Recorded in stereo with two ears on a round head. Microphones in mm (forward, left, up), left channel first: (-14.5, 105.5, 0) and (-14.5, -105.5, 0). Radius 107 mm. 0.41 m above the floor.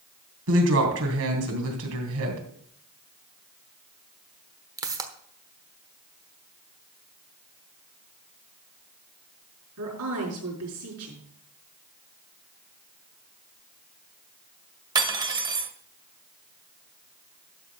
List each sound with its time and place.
0.5 s a woman speaking: 70° right (ahead or behind), 3 m
4.8 s a pop: 15° right (ahead or behind), 1.1 m
9.8 s a woman speaking: 75° right (ahead or behind), 5 m
14.9 s cutlery clinking: 15° right (ahead or behind), 0.8 m